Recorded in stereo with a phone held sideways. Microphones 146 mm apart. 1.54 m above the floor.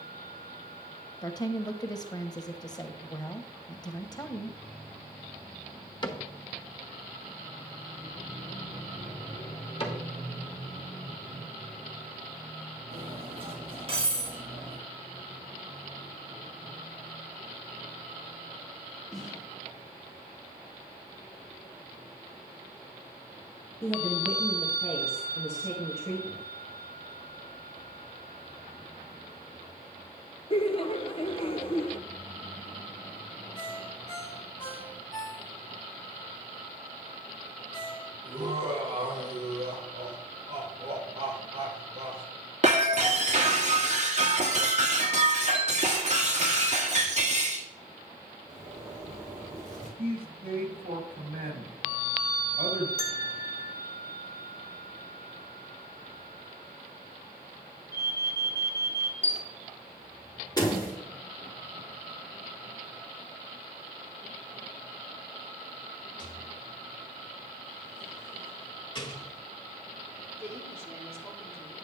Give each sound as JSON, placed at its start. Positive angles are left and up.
{"t": 1.2, "sound": "a woman speaking", "side_deg": 25, "distance_m": 1.2}
{"t": 6.0, "sound": "a cupboard door", "side_deg": 30, "distance_m": 1.2}
{"t": 9.8, "sound": "a cupboard door", "side_deg": 40, "distance_m": 2.0}
{"t": 12.9, "sound": "cutlery clinking", "side_deg": -40, "distance_m": 5.0}
{"t": 19.1, "sound": "a snare drum", "side_deg": 5, "distance_m": 4.0}
{"t": 23.8, "sound": "a woman speaking", "side_deg": 20, "distance_m": 2.0}
{"t": 30.5, "sound": "laughter", "side_deg": 40, "distance_m": 0.9}
{"t": 33.5, "sound": "a ringtone", "side_deg": 30, "distance_m": 5.0}
{"t": 38.2, "sound": "laughter", "side_deg": -40, "distance_m": 4.5}
{"t": 42.6, "sound": "breaking glass", "side_deg": -50, "distance_m": 1.6}
{"t": 48.5, "sound": "a zipper", "side_deg": -50, "distance_m": 6.0}
{"t": 50.0, "sound": "a man speaking", "side_deg": -75, "distance_m": 3.0}
{"t": 53.0, "sound": "a bell", "side_deg": -40, "distance_m": 2.0}
{"t": 57.9, "sound": "an alarm", "side_deg": 85, "distance_m": 1.4}
{"t": 59.2, "sound": "a camera shutter", "side_deg": -50, "distance_m": 1.5}
{"t": 60.6, "sound": "a door slam", "side_deg": 25, "distance_m": 3.5}
{"t": 66.2, "sound": "a rattle", "side_deg": 35, "distance_m": 1.5}
{"t": 70.4, "sound": "a woman speaking", "side_deg": -20, "distance_m": 3.5}